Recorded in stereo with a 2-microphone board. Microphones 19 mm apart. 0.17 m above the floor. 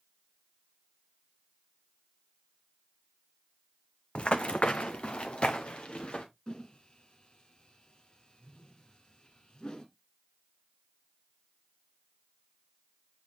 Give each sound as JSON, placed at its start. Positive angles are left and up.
{"t": 4.2, "sound": "running footsteps", "side_deg": 80, "distance_m": 0.6}
{"t": 6.5, "sound": "a whoosh", "side_deg": 55, "distance_m": 1.2}